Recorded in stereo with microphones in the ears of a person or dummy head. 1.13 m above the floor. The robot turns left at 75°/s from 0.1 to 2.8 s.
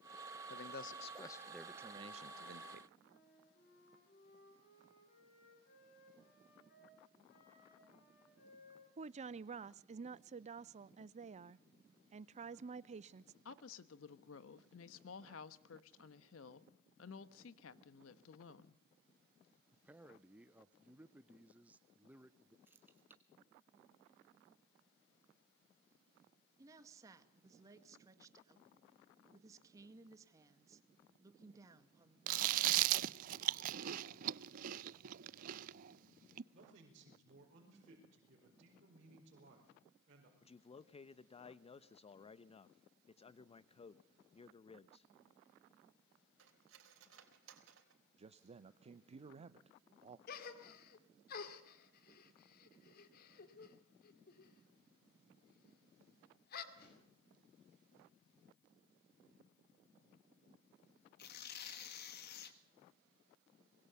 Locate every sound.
0.5 s a man speaking: 80° left, 1.1 m; by 2.9 s 90° right, 1.1 m
3.0 s a flute: 60° left (ahead or behind), 8 m
9.0 s a woman speaking: 40° right (ahead or behind), 0.5 m
13.4 s a woman speaking: 80° left, 1.2 m
19.7 s a man speaking: 15° right (ahead or behind), 0.7 m
22.7 s keys jangling: 15° right (ahead or behind), 1.7 m
26.6 s a woman speaking: 15° right (ahead or behind), 1.8 m
32.3 s chewing: 40° right (ahead or behind), 0.5 m
36.5 s a man speaking: 40° right (ahead or behind), 5 m
40.4 s a man speaking: 25° left (ahead or behind), 0.8 m
46.4 s cutlery clinking: 85° right, 3.5 m
48.2 s a man speaking: 40° right (ahead or behind), 0.6 m
50.3 s a gasp: 60° left (ahead or behind), 2 m
56.7 s a whoosh: 60° left (ahead or behind), 5.5 m
61.2 s tearing paper: 50° left (ahead or behind), 1.5 m